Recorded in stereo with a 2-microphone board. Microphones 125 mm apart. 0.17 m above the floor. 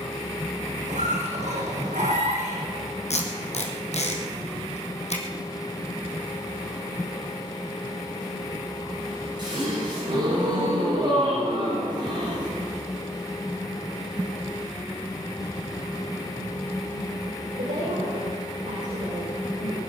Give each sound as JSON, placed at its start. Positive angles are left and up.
{"t": 0.9, "sound": "a squeak", "side_deg": -70, "distance_m": 4.5}
{"t": 3.1, "sound": "tape being pulled", "side_deg": 60, "distance_m": 2.5}
{"t": 9.4, "sound": "a gasp", "side_deg": -40, "distance_m": 8.0}
{"t": 17.6, "sound": "a woman speaking", "side_deg": -65, "distance_m": 7.0}